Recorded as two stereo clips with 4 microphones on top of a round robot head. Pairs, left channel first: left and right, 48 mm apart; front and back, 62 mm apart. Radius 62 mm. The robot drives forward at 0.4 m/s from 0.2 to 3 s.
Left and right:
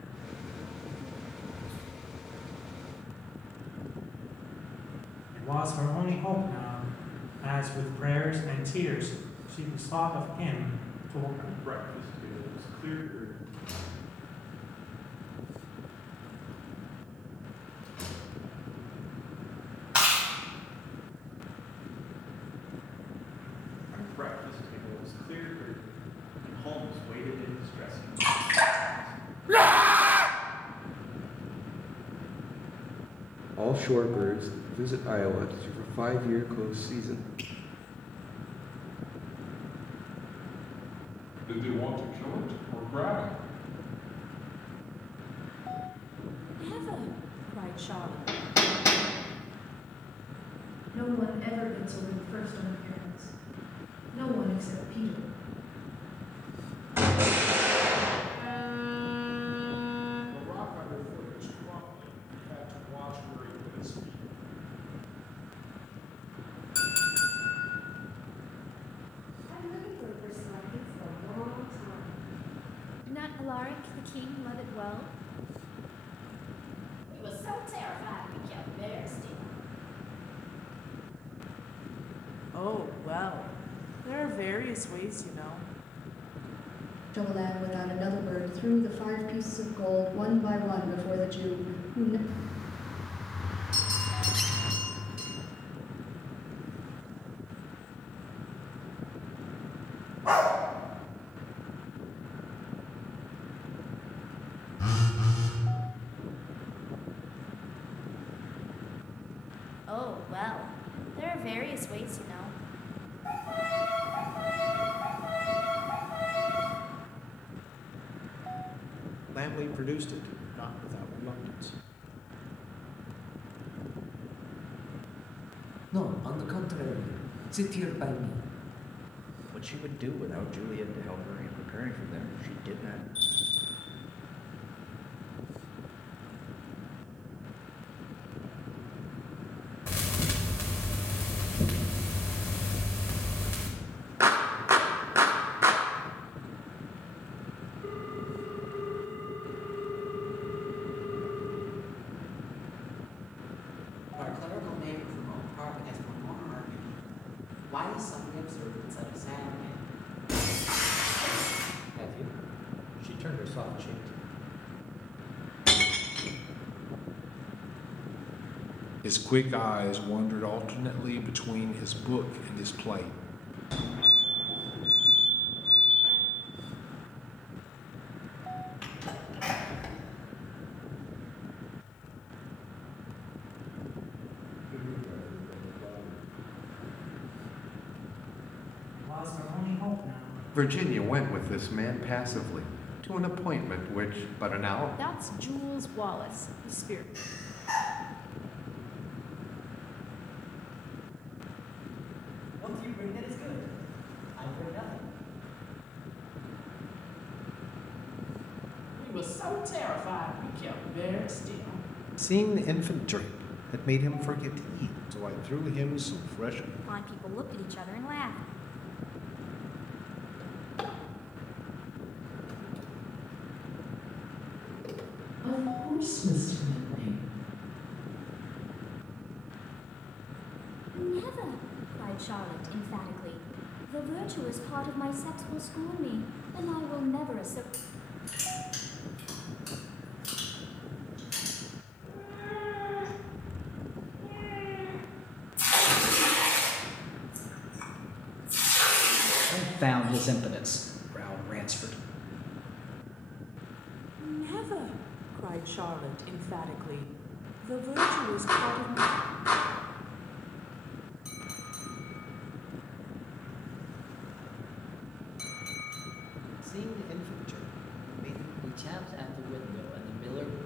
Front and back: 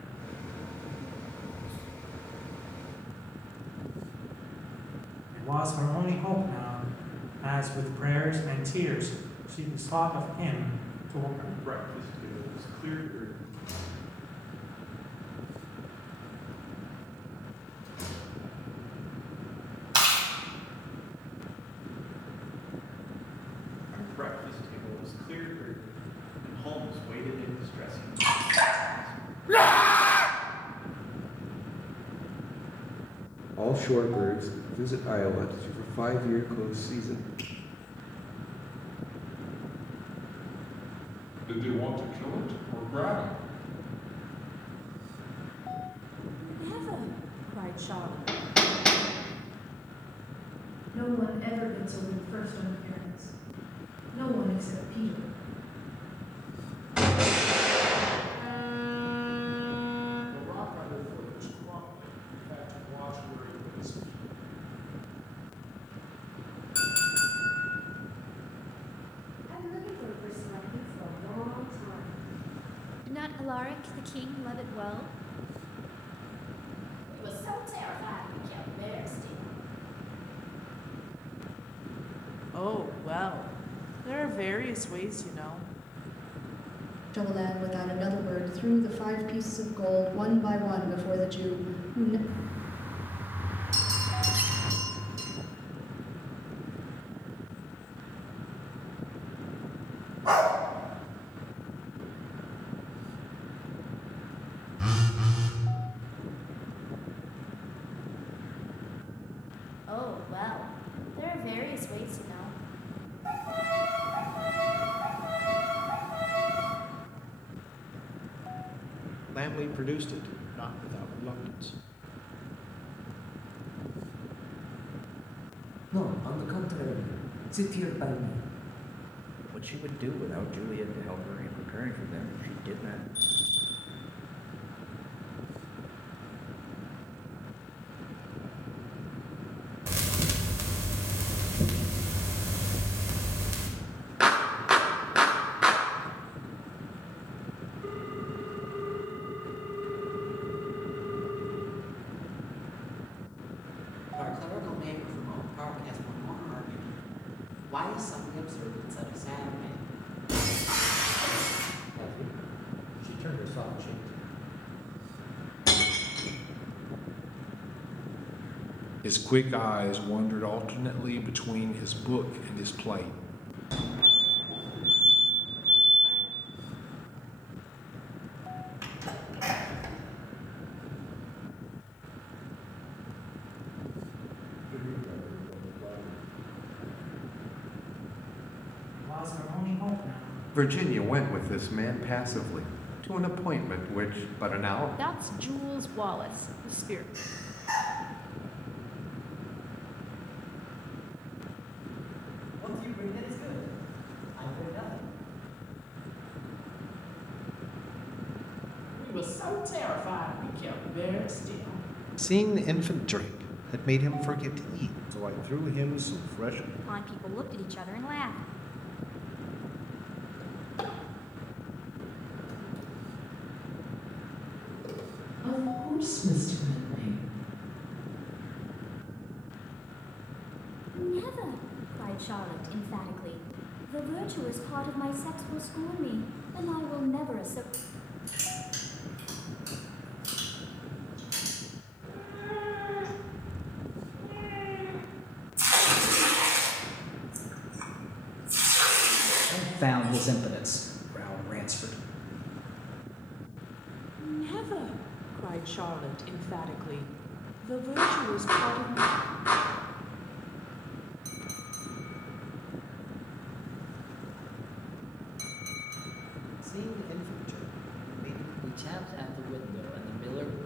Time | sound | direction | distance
1.5 | whispering | 50° left | 2.5 m
5.3 | a man speaking | 135° left | 1.6 m
11.4 | a man speaking | 135° right | 1.7 m
13.5 | a rattle | 30° left | 2 m
19.9 | chewing | 165° right | 1.6 m
23.9 | a man speaking | 90° left | 2 m
28.2 | dripping | 155° right | 1.4 m
29.5 | a scream | 55° right | 0.5 m
33.6 | a man speaking | 45° right | 0.6 m
37.4 | a finger snap | 35° left | 2.5 m
41.5 | a man speaking | 85° left | 4 m
46.4 | a woman speaking | 170° left | 1.0 m
48.3 | hammering | 80° left | 1.5 m
50.9 | a woman speaking | 50° left | 2.5 m
57.0 | an explosion | 110° right | 1.6 m
58.3 | a violin | 140° right | 1.3 m
60.3 | a man speaking | 160° right | 1.7 m
66.8 | a clink | 60° left | 2 m
69.5 | a woman speaking | 165° left | 4 m
73.1 | a woman speaking | 95° left | 0.5 m
77.1 | a woman speaking | 165° left | 2 m
82.5 | a woman speaking | 75° left | 0.6 m
87.1 | a woman speaking | 90° left | 1.8 m
92.3 | a bird | 175° left | 0.6 m
93.7 | a bell | 160° right | 3 m
100.2 | a dog barking | 155° right | 2.5 m
104.8 | a phone buzzing | 105° left | 0.9 m
109.9 | a woman speaking | 5° right | 0.9 m
113.2 | a violin | 145° left | 1.9 m
119.3 | a man speaking | 65° left | 0.8 m
125.9 | a man speaking | 5° left | 1.3 m
129.5 | a man speaking | 150° right | 0.7 m
133.2 | a bell | 40° left | 3 m
139.9 | a thud | 150° left | 0.7 m
144.2 | a clap | 100° right | 0.8 m
147.8 | a ringtone | 130° left | 1.1 m
154.1 | a woman speaking | 100° left | 1.9 m
160.3 | breaking glass | straight behind | 4 m
162.0 | a man speaking | straight ahead | 0.8 m
165.7 | breaking glass | 20° left | 0.7 m
169.0 | a man speaking | 55° left | 0.6 m
173.7 | a fire alarm | 170° left | 3 m
178.8 | a sneeze | 155° left | 1.8 m
184.7 | a man speaking | 170° right | 1.8 m
188.9 | a man speaking | 125° right | 3 m
190.6 | a man speaking | 50° left | 0.9 m
195.0 | a woman speaking | 120° left | 0.6 m
197.1 | breathing | 140° left | 3.5 m
202.6 | a man speaking | 60° left | 3.5 m
209.0 | a woman speaking | 55° left | 2.5 m
212.2 | a man speaking | 75° left | 0.6 m
215.1 | a man speaking | 175° left | 0.6 m
216.8 | a woman speaking | 65° left | 0.7 m
220.4 | a drawer | 25° left | 0.9 m
225.4 | a woman speaking | 125° right | 3.5 m
230.9 | a woman speaking | 60° left | 1.0 m
237.7 | crushing | 175° left | 3 m
241.9 | a cat meowing | 140° left | 1.4 m
245.6 | tearing paper | 135° left | 1.1 m
249.5 | a man speaking | 25° left | 0.6 m
254.2 | a woman speaking | 70° right | 0.7 m
258.0 | a clap | 60° left | 1.8 m
261.2 | a clink | 175° right | 1.3 m
266.6 | a man speaking | 40° left | 1.4 m
268.6 | a man speaking | 130° right | 1.0 m